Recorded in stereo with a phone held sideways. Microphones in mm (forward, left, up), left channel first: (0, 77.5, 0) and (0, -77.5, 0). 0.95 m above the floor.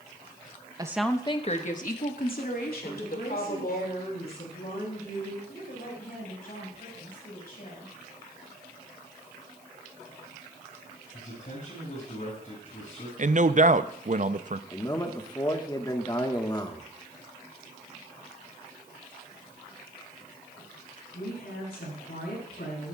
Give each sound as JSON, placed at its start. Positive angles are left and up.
{"t": 0.8, "sound": "a woman speaking", "side_deg": -25, "distance_m": 0.7}
{"t": 2.8, "sound": "a woman speaking", "side_deg": 75, "distance_m": 7.0}
{"t": 5.5, "sound": "a woman speaking", "side_deg": 65, "distance_m": 5.0}
{"t": 11.1, "sound": "a man speaking", "side_deg": 55, "distance_m": 5.5}
{"t": 13.2, "sound": "a man speaking", "side_deg": -50, "distance_m": 0.6}
{"t": 14.7, "sound": "a man speaking", "side_deg": 25, "distance_m": 1.2}
{"t": 21.1, "sound": "a woman speaking", "side_deg": 75, "distance_m": 8.5}